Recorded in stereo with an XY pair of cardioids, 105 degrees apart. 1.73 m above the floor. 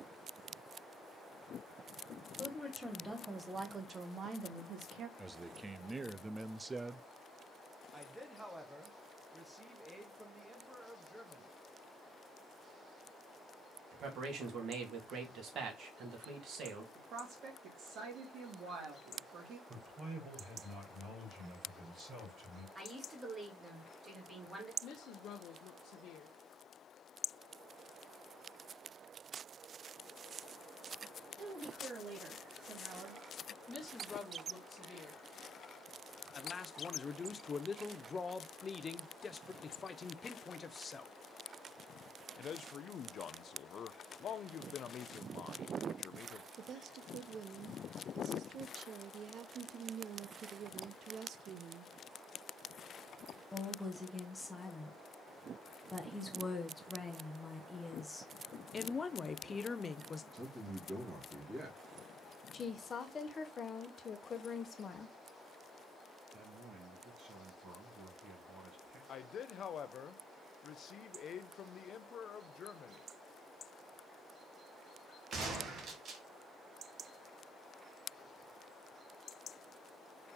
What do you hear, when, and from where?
2.4 s a woman speaking: 5° left, 1.7 m; by 5.1 s 75° right, 1.5 m
5.2 s a man speaking: 25° right, 0.5 m
7.9 s a man speaking: 10° right, 1.6 m
13.9 s a man speaking: 65° right, 1.8 m
16.9 s a woman speaking: 65° right, 2.5 m
19.7 s a man speaking: 60° right, 3.5 m
22.8 s a woman speaking: 30° right, 3.5 m
24.8 s a woman speaking: 70° left, 1.0 m
31.4 s a woman speaking: 55° right, 1.5 m
33.7 s a woman speaking: 30° left, 2.5 m
36.4 s a man speaking: 30° left, 0.9 m
42.4 s a man speaking: 55° left, 0.6 m
46.6 s a woman speaking: 60° right, 0.7 m
53.5 s a woman speaking: 5° left, 1.6 m
58.7 s a woman speaking: 30° left, 0.7 m
60.3 s a man speaking: 35° right, 3 m
62.5 s a woman speaking: 35° left, 1.5 m
66.3 s a man speaking: 60° right, 1.9 m
69.1 s a man speaking: 55° left, 0.7 m
75.3 s a gunshot: 60° right, 1.7 m